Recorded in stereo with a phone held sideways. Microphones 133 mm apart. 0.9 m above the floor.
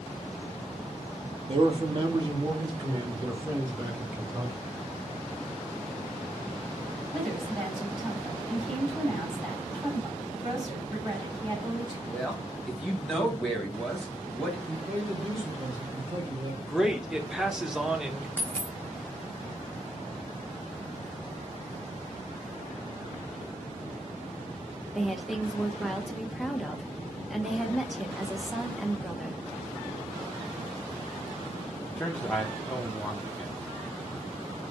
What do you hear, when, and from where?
1.5 s a man speaking: 45° right (ahead or behind), 0.9 m; by 4.6 s 25° right (ahead or behind), 3 m
7.1 s a woman speaking: 30° right (ahead or behind), 3 m
12.1 s a man speaking: centre (ahead or behind), 1.3 m
14.7 s a man speaking: 40° right (ahead or behind), 1.8 m
16.6 s a man speaking: 5° right (ahead or behind), 0.8 m
18.4 s a dropped coin: 15° left (ahead or behind), 0.6 m
24.9 s a woman speaking: centre (ahead or behind), 0.8 m
31.9 s a man speaking: 10° left (ahead or behind), 0.5 m